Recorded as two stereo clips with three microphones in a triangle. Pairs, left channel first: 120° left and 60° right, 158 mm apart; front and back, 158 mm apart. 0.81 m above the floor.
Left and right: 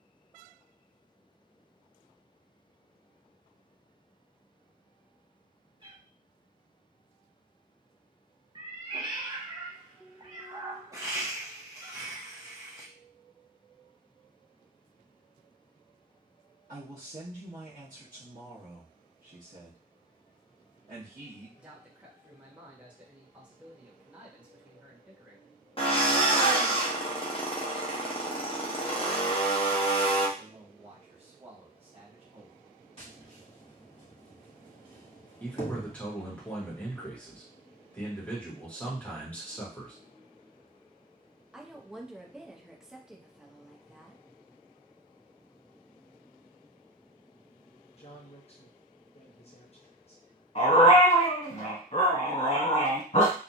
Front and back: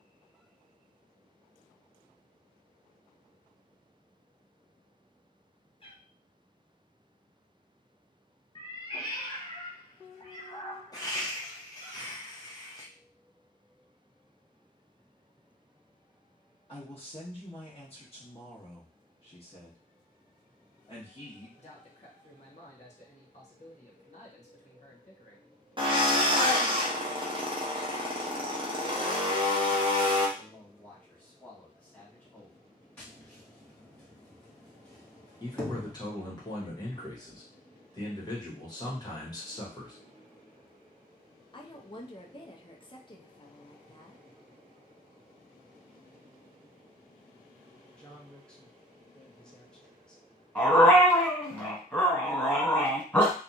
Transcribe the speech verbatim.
I will send you my answer tomorrow, she said. And he... Doubt that crept through my mind as to any possibility of connivance between her and Pickering. The Lone Watcher swallowed the savage whole. Even where the total employment increases, the individual sometimes suffers. I don't wonder a bit at her accepting a fellow like that. John Rickson read his absence.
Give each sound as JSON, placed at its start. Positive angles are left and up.
{"t": 5.8, "sound": "a cat meowing", "azimuth_deg": -25, "distance_m": 1.0}
{"t": 8.6, "sound": "a cat meowing", "azimuth_deg": -30, "distance_m": 0.7}
{"t": 10.9, "sound": "laughter", "azimuth_deg": -25, "distance_m": 0.8}
{"t": 16.7, "sound": "a man speaking", "azimuth_deg": -45, "distance_m": 1.0}
{"t": 21.6, "sound": "a man speaking", "azimuth_deg": 20, "distance_m": 1.1}
{"t": 25.8, "sound": "a drill", "azimuth_deg": 145, "distance_m": 0.7}
{"t": 30.4, "sound": "a man speaking", "azimuth_deg": -75, "distance_m": 1.1}
{"t": 33.0, "sound": "tapping", "azimuth_deg": 80, "distance_m": 1.7}
{"t": 35.4, "sound": "a man speaking", "azimuth_deg": 45, "distance_m": 1.2}
{"t": 41.5, "sound": "a woman speaking", "azimuth_deg": 25, "distance_m": 0.6}
{"t": 48.0, "sound": "a man speaking", "azimuth_deg": 85, "distance_m": 0.8}
{"t": 50.5, "sound": "a dog barking", "azimuth_deg": 80, "distance_m": 1.6}